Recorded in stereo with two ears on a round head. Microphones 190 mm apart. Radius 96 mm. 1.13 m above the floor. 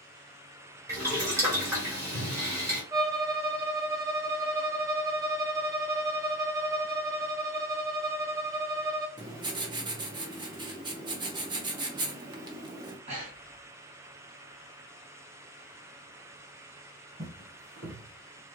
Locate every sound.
0.9 s boiling: 15° right (ahead or behind), 1.8 m
2.9 s a violin: 15° right (ahead or behind), 0.8 m
9.2 s writing: 20° right (ahead or behind), 0.9 m
13.1 s breathing: 30° right (ahead or behind), 1.4 m
17.2 s footsteps: 55° right (ahead or behind), 1.9 m